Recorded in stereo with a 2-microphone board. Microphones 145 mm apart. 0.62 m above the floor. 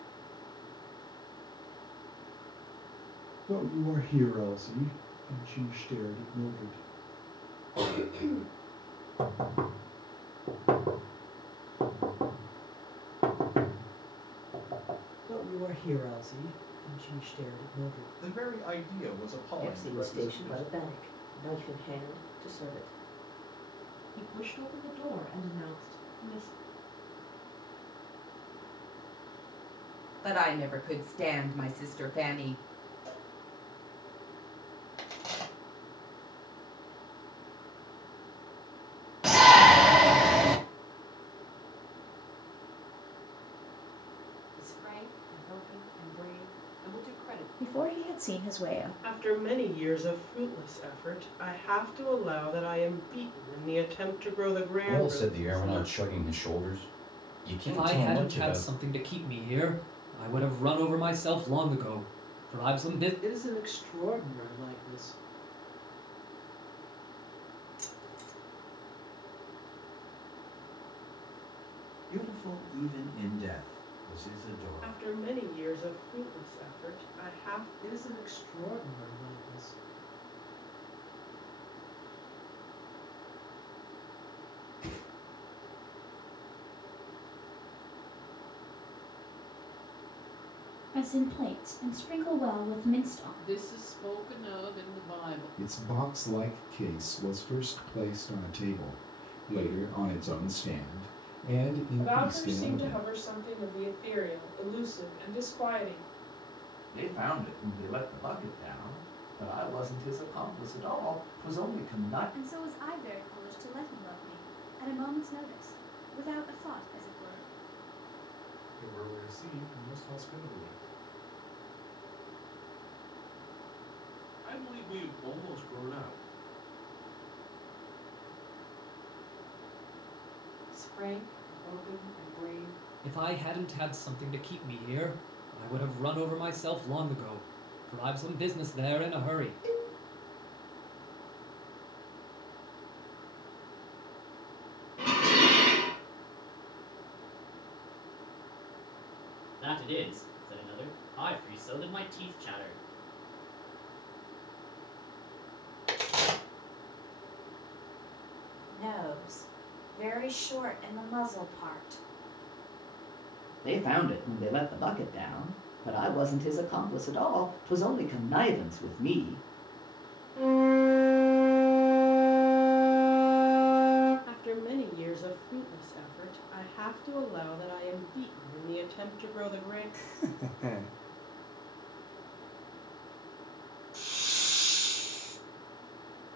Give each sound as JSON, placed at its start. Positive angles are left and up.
{"t": 3.5, "sound": "a man speaking", "side_deg": -20, "distance_m": 1.2}
{"t": 7.8, "sound": "a cough", "side_deg": -35, "distance_m": 1.3}
{"t": 9.2, "sound": "knocking", "side_deg": -50, "distance_m": 0.7}
{"t": 15.3, "sound": "a man speaking", "side_deg": 5, "distance_m": 1.9}
{"t": 18.2, "sound": "a man speaking", "side_deg": 20, "distance_m": 1.1}
{"t": 19.6, "sound": "a woman speaking", "side_deg": 15, "distance_m": 1.8}
{"t": 24.2, "sound": "a woman speaking", "side_deg": 15, "distance_m": 2.5}
{"t": 30.2, "sound": "a woman speaking", "side_deg": -5, "distance_m": 1.2}
{"t": 33.0, "sound": "a cowbell", "side_deg": 60, "distance_m": 2.5}
{"t": 35.0, "sound": "a crack", "side_deg": 25, "distance_m": 1.1}
{"t": 39.2, "sound": "a shout", "side_deg": -5, "distance_m": 0.6}
{"t": 44.6, "sound": "a woman speaking", "side_deg": -5, "distance_m": 1.6}
{"t": 47.6, "sound": "a woman speaking", "side_deg": 15, "distance_m": 0.7}
{"t": 49.0, "sound": "a woman speaking", "side_deg": 10, "distance_m": 2.5}
{"t": 54.9, "sound": "a man speaking", "side_deg": 25, "distance_m": 2.5}
{"t": 57.6, "sound": "a man speaking", "side_deg": -40, "distance_m": 0.8}
{"t": 63.2, "sound": "a woman speaking", "side_deg": 10, "distance_m": 2.5}
{"t": 67.8, "sound": "keys jangling", "side_deg": -80, "distance_m": 1.0}
{"t": 72.1, "sound": "a man speaking", "side_deg": 30, "distance_m": 1.8}
{"t": 74.8, "sound": "a woman speaking", "side_deg": 15, "distance_m": 2.0}
{"t": 77.8, "sound": "a woman speaking", "side_deg": 25, "distance_m": 0.9}
{"t": 84.8, "sound": "a whoosh", "side_deg": 65, "distance_m": 0.9}
{"t": 90.9, "sound": "a woman speaking", "side_deg": -5, "distance_m": 1.8}
{"t": 93.4, "sound": "a woman speaking", "side_deg": 30, "distance_m": 0.9}
{"t": 95.6, "sound": "a man speaking", "side_deg": 60, "distance_m": 1.8}
{"t": 102.0, "sound": "a woman speaking", "side_deg": 50, "distance_m": 2.5}
{"t": 106.9, "sound": "a man speaking", "side_deg": -45, "distance_m": 1.6}
{"t": 112.3, "sound": "a woman speaking", "side_deg": -15, "distance_m": 0.9}
{"t": 118.8, "sound": "a man speaking", "side_deg": 5, "distance_m": 2.0}
{"t": 124.4, "sound": "a man speaking", "side_deg": 15, "distance_m": 2.5}
{"t": 130.7, "sound": "a woman speaking", "side_deg": 15, "distance_m": 2.5}
{"t": 133.0, "sound": "a man speaking", "side_deg": -45, "distance_m": 0.7}
{"t": 139.6, "sound": "a cowbell", "side_deg": 60, "distance_m": 2.0}
{"t": 145.0, "sound": "dishes clattering", "side_deg": 65, "distance_m": 1.4}
{"t": 149.6, "sound": "a man speaking", "side_deg": 40, "distance_m": 2.5}
{"t": 155.9, "sound": "a crack", "side_deg": -40, "distance_m": 1.2}
{"t": 158.7, "sound": "a woman speaking", "side_deg": 50, "distance_m": 1.8}
{"t": 163.6, "sound": "a man speaking", "side_deg": 55, "distance_m": 0.9}
{"t": 170.4, "sound": "a flute", "side_deg": -10, "distance_m": 0.7}
{"t": 174.3, "sound": "a woman speaking", "side_deg": 30, "distance_m": 0.7}
{"t": 179.9, "sound": "laughter", "side_deg": 15, "distance_m": 0.6}
{"t": 183.9, "sound": "a hiss", "side_deg": 20, "distance_m": 1.7}